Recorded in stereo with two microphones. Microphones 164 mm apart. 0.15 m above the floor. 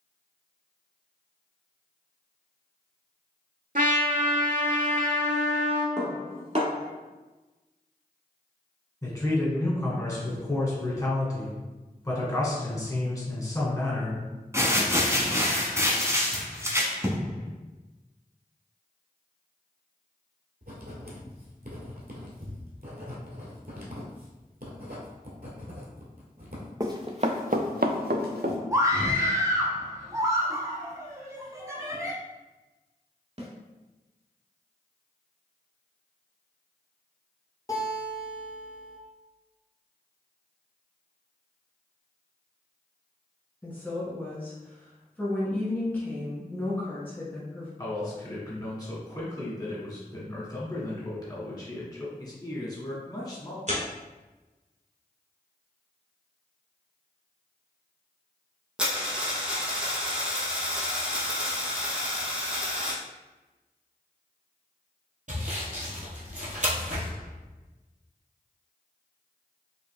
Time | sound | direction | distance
3.8 | a trumpet | 60° right (ahead or behind) | 0.7 m
6.0 | dishes clattering | 45° right (ahead or behind) | 0.9 m
9.0 | a man speaking | 20° left (ahead or behind) | 1.3 m
14.5 | crumpling | 20° right (ahead or behind) | 0.9 m
20.6 | writing | 75° right (ahead or behind) | 1.2 m
26.8 | running footsteps | 20° right (ahead or behind) | 0.7 m
28.7 | a scream | 20° right (ahead or behind) | 1.0 m
33.4 | a snare drum | 40° right (ahead or behind) | 0.7 m
37.7 | a guitar | 20° left (ahead or behind) | 1.8 m
43.6 | a woman speaking | 10° left (ahead or behind) | 1.5 m
47.8 | a man speaking | 25° left (ahead or behind) | 1.3 m
52.2 | a man speaking | 25° left (ahead or behind) | 1.2 m
53.7 | tearing paper | 50° right (ahead or behind) | 1.1 m
58.8 | a dropped coin | 5° right (ahead or behind) | 1.4 m
65.3 | sawing | 55° right (ahead or behind) | 1.7 m